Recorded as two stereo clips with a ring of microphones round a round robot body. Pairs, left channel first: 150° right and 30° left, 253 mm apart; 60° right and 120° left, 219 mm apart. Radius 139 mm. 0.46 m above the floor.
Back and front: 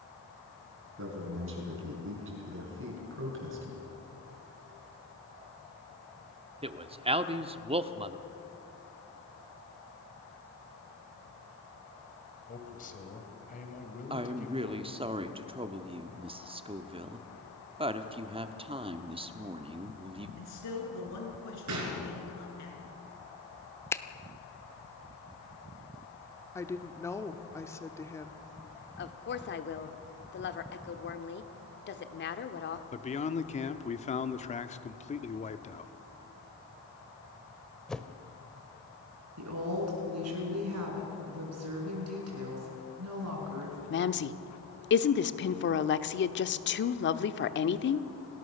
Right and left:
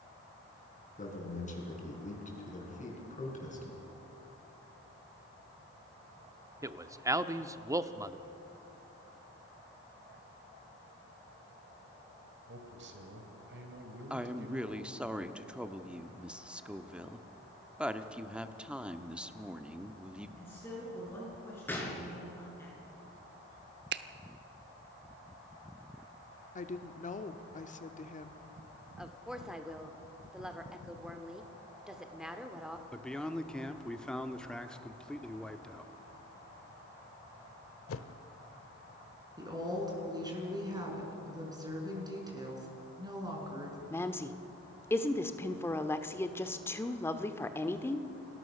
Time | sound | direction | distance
1.0 | a man speaking | 5° right | 6 m
6.6 | a man speaking | 65° left | 0.9 m
12.5 | a man speaking | 155° left | 2.5 m
14.1 | a woman speaking | 45° left | 1.2 m
20.4 | a man speaking | 140° right | 6 m
21.7 | a gunshot | 20° left | 4.5 m
23.9 | a finger snap | 135° left | 0.8 m
26.6 | a woman speaking | 80° right | 1.0 m
29.0 | a woman speaking | 155° right | 1.4 m
32.9 | a man speaking | 145° right | 1.0 m
37.9 | a whoosh | 65° right | 0.9 m
39.4 | a woman speaking | 50° left | 6 m
43.9 | a woman speaking | 135° right | 1.0 m